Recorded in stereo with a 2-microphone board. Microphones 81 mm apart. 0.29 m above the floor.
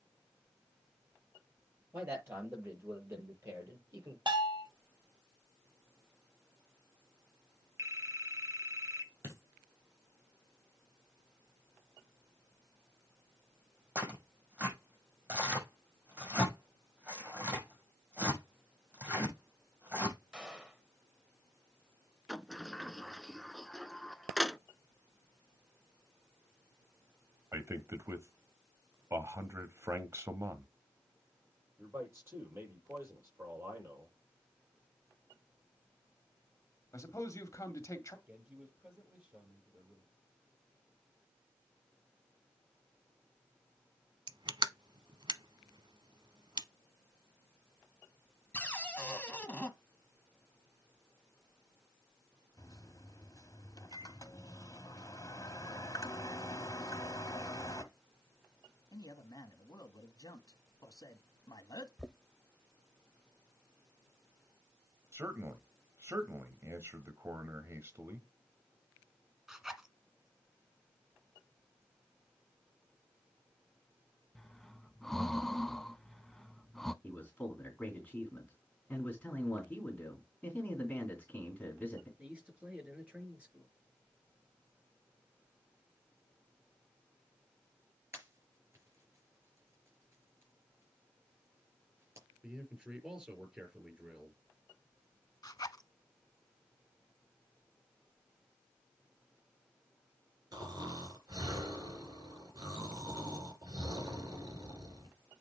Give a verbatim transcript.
By that time, the bridge will have been repaired, and you can... I think that with a hundred francs a month. Your bites, too, may be poisonous, for all I know. I suppose you've come to take charge. Genji was presently shown into the room. Any other man in the world would have jumped or said, "My lord?" Certainly, certainly, answered the coroner hastily. He was full of their great achievements, and was telling what he would do if any of the bandits came to visit him. They used to play it in the training school. The infantry also were carefully drilled.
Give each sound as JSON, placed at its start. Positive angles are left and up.
{"t": 1.9, "sound": "a man speaking", "side_deg": -30, "distance_m": 7.0}
{"t": 4.3, "sound": "a bell", "side_deg": -75, "distance_m": 3.0}
{"t": 7.8, "sound": "a phone ringing", "side_deg": -40, "distance_m": 0.9}
{"t": 9.2, "sound": "a dropped coin", "side_deg": -35, "distance_m": 4.0}
{"t": 13.9, "sound": "tearing paper", "side_deg": -20, "distance_m": 6.5}
{"t": 20.3, "sound": "a gunshot", "side_deg": -10, "distance_m": 1.3}
{"t": 22.3, "sound": "a sliding door", "side_deg": 0, "distance_m": 0.5}
{"t": 27.5, "sound": "a man speaking", "side_deg": -35, "distance_m": 1.2}
{"t": 31.8, "sound": "a man speaking", "side_deg": -30, "distance_m": 7.0}
{"t": 36.9, "sound": "a man speaking", "side_deg": 40, "distance_m": 1.9}
{"t": 38.3, "sound": "a man speaking", "side_deg": -25, "distance_m": 7.0}
{"t": 44.3, "sound": "crushing", "side_deg": -70, "distance_m": 0.7}
{"t": 48.5, "sound": "a cupboard door", "side_deg": 20, "distance_m": 1.4}
{"t": 52.6, "sound": "a microwave", "side_deg": 50, "distance_m": 1.6}
{"t": 58.9, "sound": "a man speaking", "side_deg": 55, "distance_m": 1.9}
{"t": 62.0, "sound": "knocking", "side_deg": 0, "distance_m": 0.6}
{"t": 65.1, "sound": "a man speaking", "side_deg": -35, "distance_m": 1.3}
{"t": 69.5, "sound": "a zipper", "side_deg": -10, "distance_m": 1.6}
{"t": 74.3, "sound": "breathing", "side_deg": 5, "distance_m": 0.6}
{"t": 77.0, "sound": "a man speaking", "side_deg": 15, "distance_m": 3.0}
{"t": 82.2, "sound": "a man speaking", "side_deg": -15, "distance_m": 4.5}
{"t": 88.1, "sound": "a pop", "side_deg": -35, "distance_m": 4.0}
{"t": 92.4, "sound": "a man speaking", "side_deg": -10, "distance_m": 4.5}
{"t": 95.4, "sound": "a zipper", "side_deg": 55, "distance_m": 0.6}
{"t": 100.5, "sound": "snoring", "side_deg": -55, "distance_m": 5.0}